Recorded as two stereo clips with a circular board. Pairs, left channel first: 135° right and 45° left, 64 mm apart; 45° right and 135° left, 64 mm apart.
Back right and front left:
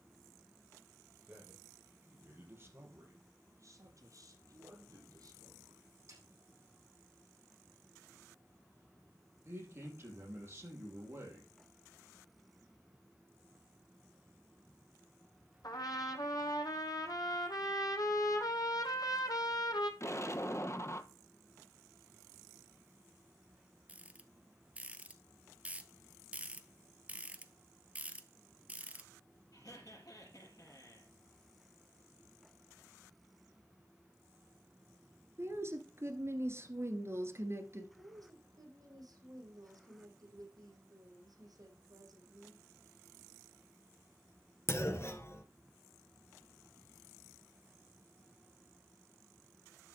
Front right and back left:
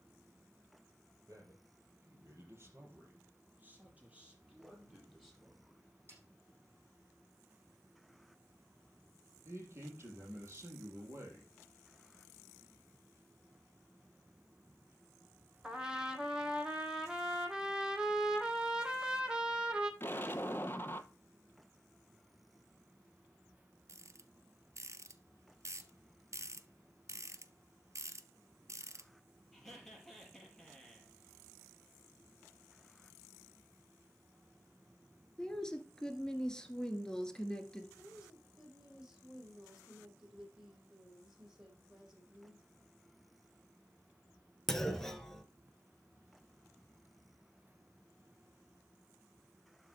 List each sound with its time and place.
1.3 s a man speaking: 115° left, 3.5 m; by 5.9 s 50° left, 4 m
6.1 s a snare drum: 80° left, 5.5 m
9.4 s a man speaking: 90° left, 4 m
15.6 s a trumpet: 145° right, 1.0 m
20.0 s an explosion: 95° right, 0.8 m
23.9 s a rattle: 110° left, 0.7 m
29.5 s laughter: 130° right, 3.5 m
35.4 s a woman speaking: 30° left, 1.4 m
38.0 s a woman speaking: 55° left, 4 m
44.7 s a clunk: 125° right, 1.1 m